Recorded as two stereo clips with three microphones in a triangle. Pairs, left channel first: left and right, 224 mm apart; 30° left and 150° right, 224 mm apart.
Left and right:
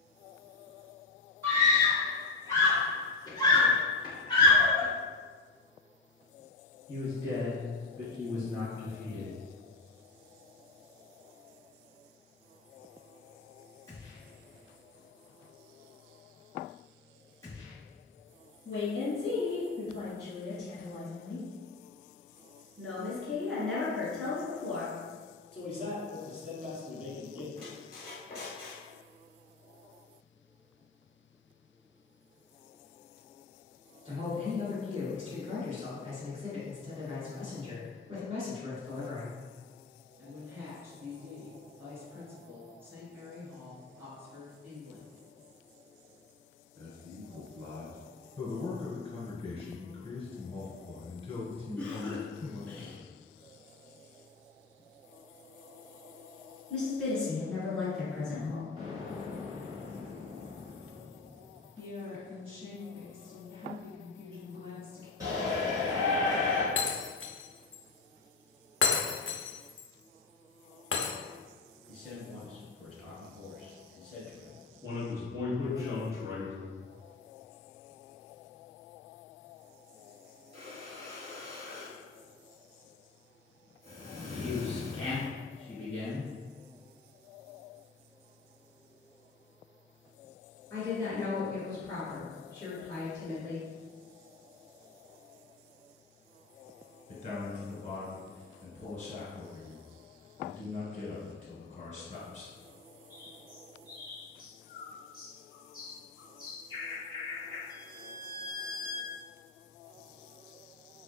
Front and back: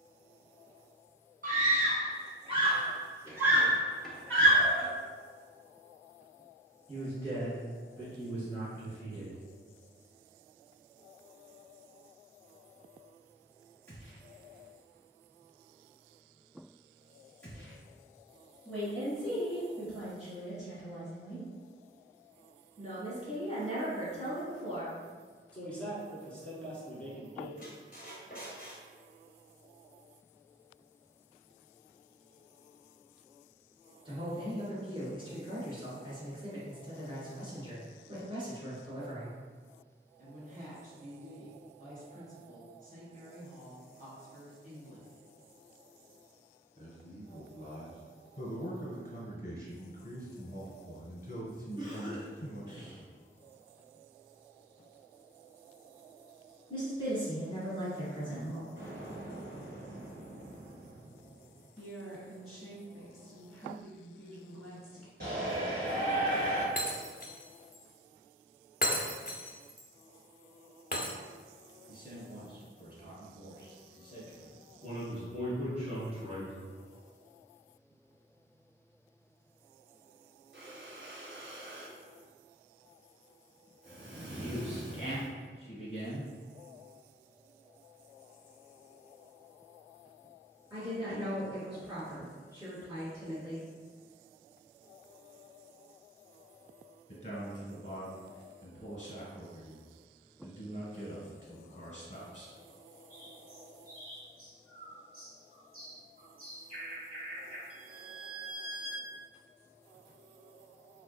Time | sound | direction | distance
1.4 | a scream | 165° left | 2.0 m
6.9 | a man speaking | 140° left | 1.9 m
13.9 | a gunshot | 165° left | 1.9 m
18.6 | a woman speaking | 120° left | 1.8 m
22.8 | a woman speaking | 5° left | 1.2 m
25.5 | a man speaking | 110° left | 1.2 m
27.6 | a squeak | 65° left | 1.0 m
34.0 | a man speaking | 115° right | 1.3 m
40.2 | a woman speaking | 165° right | 1.3 m
46.8 | a man speaking | 25° left | 1.1 m
48.4 | a man speaking | 45° left | 1.3 m
51.8 | a cough | 170° left | 1.3 m
56.7 | a woman speaking | 10° left | 1.2 m
58.8 | an explosion | 155° right | 1.9 m
61.8 | a woman speaking | 65° right | 1.6 m
65.2 | a shout | 155° right | 1.9 m
66.8 | breaking glass | 75° left | 0.7 m
71.9 | a man speaking | 10° left | 1.1 m
74.8 | a man speaking | 150° right | 1.1 m
80.5 | breathing | 145° right | 0.9 m
84.3 | a man speaking | 50° left | 1.4 m
90.7 | a woman speaking | 145° left | 1.8 m
97.1 | a man speaking | 60° left | 1.4 m
103.1 | a bird | 165° left | 1.9 m
107.7 | a violin | 130° left | 0.7 m